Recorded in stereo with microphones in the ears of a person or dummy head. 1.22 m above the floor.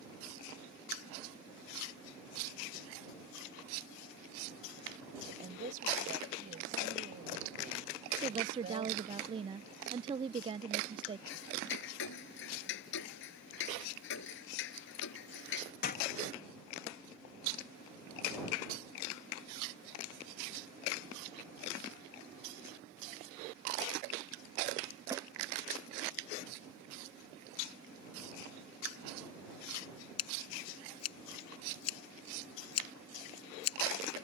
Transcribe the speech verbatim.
Sylvester dallied about Lena until he began to make mistakes.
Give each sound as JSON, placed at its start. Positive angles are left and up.
{"t": 5.3, "sound": "a woman speaking", "side_deg": -40}
{"t": 8.2, "sound": "a woman speaking", "side_deg": -30}
{"t": 11.3, "sound": "ticking", "side_deg": 75}
{"t": 15.8, "sound": "a door slam", "side_deg": 55}
{"t": 25.1, "sound": "a snare drum", "side_deg": -15}
{"t": 30.2, "sound": "scissors", "side_deg": 75}